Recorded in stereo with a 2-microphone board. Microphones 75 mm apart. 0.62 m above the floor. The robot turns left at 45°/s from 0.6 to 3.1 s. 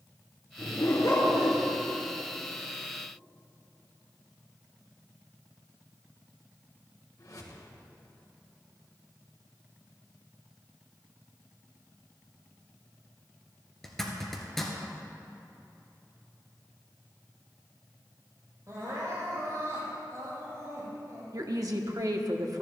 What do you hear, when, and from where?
0.6 s a dog barking: 85° left, 4 m; by 1.7 s 35° left, 4 m
7.2 s a whoosh: 55° left (ahead or behind), 1.9 m
13.8 s a zipper: 5° left (ahead or behind), 2 m
18.7 s crying: 45° right (ahead or behind), 5 m
21.3 s a woman speaking: 50° right (ahead or behind), 1.1 m